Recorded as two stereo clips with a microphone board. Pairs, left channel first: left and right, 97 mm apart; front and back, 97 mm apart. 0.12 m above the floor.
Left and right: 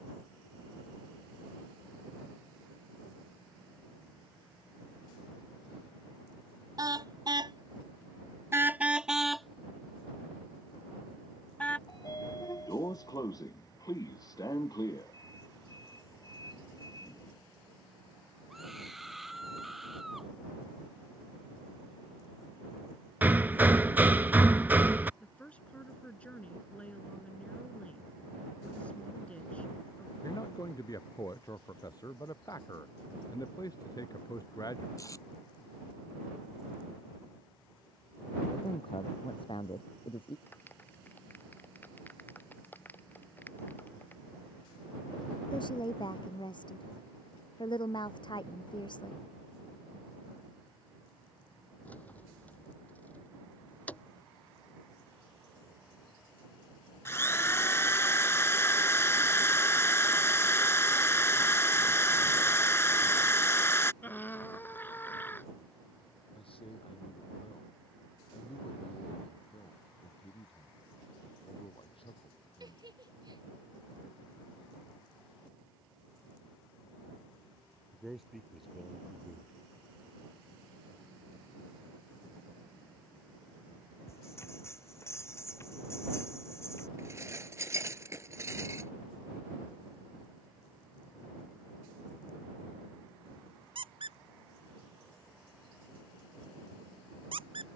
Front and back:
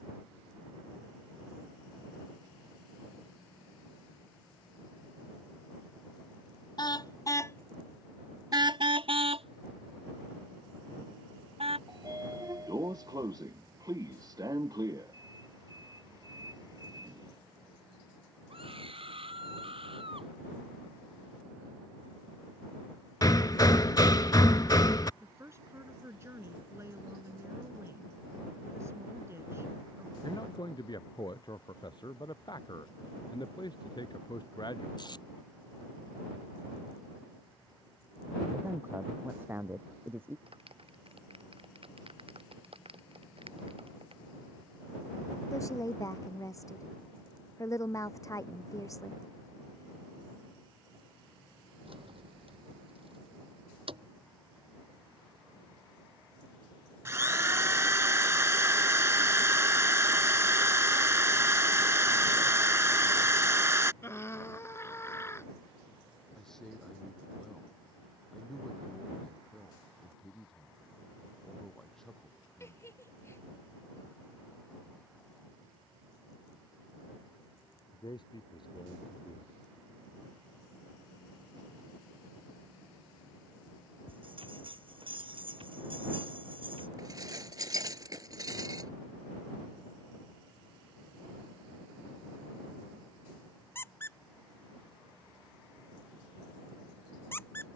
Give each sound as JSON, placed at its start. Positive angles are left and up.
{"t": 6.8, "sound": "a car horn", "azimuth_deg": -40}
{"t": 11.9, "sound": "a sliding door", "azimuth_deg": 135}
{"t": 18.5, "sound": "a scream", "azimuth_deg": -175}
{"t": 23.2, "sound": "hammering", "azimuth_deg": -25}
{"t": 25.2, "sound": "a woman speaking", "azimuth_deg": 155}
{"t": 30.2, "sound": "a man speaking", "azimuth_deg": 40}
{"t": 35.0, "sound": "tape being pulled", "azimuth_deg": 35}
{"t": 38.5, "sound": "a man speaking", "azimuth_deg": 110}
{"t": 40.5, "sound": "a clap", "azimuth_deg": 160}
{"t": 45.5, "sound": "a woman speaking", "azimuth_deg": 55}
{"t": 51.9, "sound": "keys jangling", "azimuth_deg": 165}
{"t": 57.0, "sound": "a drill", "azimuth_deg": 135}
{"t": 64.0, "sound": "a scream", "azimuth_deg": 40}
{"t": 66.3, "sound": "a man speaking", "azimuth_deg": 85}
{"t": 72.6, "sound": "a giggle", "azimuth_deg": -55}
{"t": 77.9, "sound": "a man speaking", "azimuth_deg": 0}
{"t": 84.1, "sound": "a bell", "azimuth_deg": 150}
{"t": 87.0, "sound": "dishes clattering", "azimuth_deg": -140}
{"t": 93.8, "sound": "a squeak", "azimuth_deg": -65}